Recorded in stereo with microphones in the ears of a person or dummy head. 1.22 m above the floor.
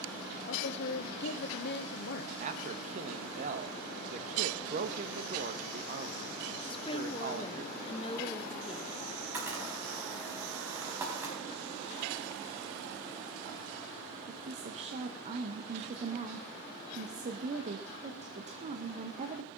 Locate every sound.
0.5 s a man speaking: 65° left (ahead or behind), 0.8 m
2.4 s a man speaking: 50° right (ahead or behind), 1.4 m
6.7 s a woman speaking: 25° left (ahead or behind), 0.6 m
9.1 s a camera shutter: 20° right (ahead or behind), 4 m
14.3 s a woman speaking: 45° right (ahead or behind), 1.0 m